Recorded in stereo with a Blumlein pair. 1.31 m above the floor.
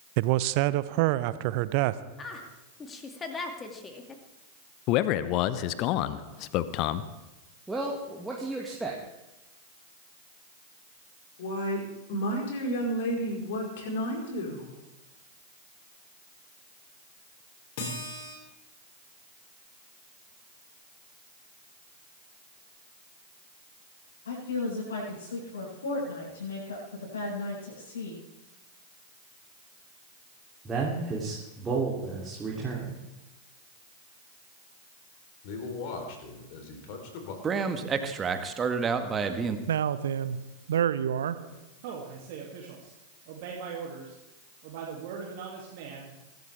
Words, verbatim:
It was said of her after her death. Ah, she said that, did she? Whoever it was is gone, spoke Tom. Well, what do you expect? Why, my dear young lady, what can I do? I feel as if I could sleep for a fortnight to make up for the bad nights at sea. That is boldness returned. Legal watched him as he touched a button. Graham's extract started out by being... Now then, there you are. Oh, I say officials, obey my orders, or by the word of an honest man,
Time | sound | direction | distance
0.2 | a man speaking | 45° right | 0.7 m
2.2 | a woman speaking | 20° left | 2.5 m
4.9 | a man speaking | 40° left | 0.8 m
7.7 | a man speaking | 5° right | 2 m
11.4 | a woman speaking | 55° left | 4.5 m
17.8 | a guitar | 50° left | 3.5 m
24.2 | a woman speaking | 65° left | 9.5 m
30.6 | a man speaking | 15° right | 3 m
35.4 | a man speaking | 45° left | 4 m
37.4 | a man speaking | 20° right | 1.7 m
39.7 | a man speaking | 65° right | 0.8 m
41.8 | a man speaking | 45° right | 2.5 m